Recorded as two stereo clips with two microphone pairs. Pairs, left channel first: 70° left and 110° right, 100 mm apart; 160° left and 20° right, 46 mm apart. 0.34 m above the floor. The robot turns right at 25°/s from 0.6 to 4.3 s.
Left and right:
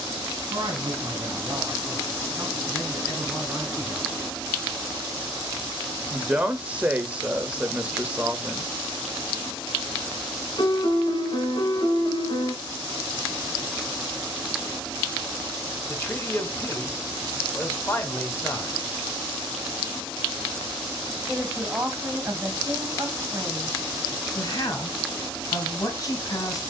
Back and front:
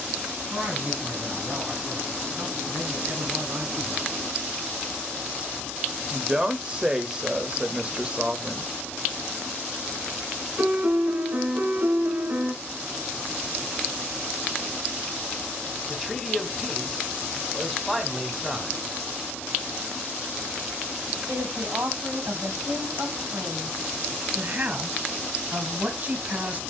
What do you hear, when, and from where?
0.5 s a man speaking: 70° right, 2.5 m; by 4.1 s 15° left, 2.5 m
6.1 s a woman speaking: 55° right, 0.9 m
10.6 s a piano: 30° left, 1.2 m
15.9 s a man speaking: 60° left, 1.5 m
21.3 s a woman speaking: 40° right, 2 m
24.4 s a woman speaking: 30° left, 1.8 m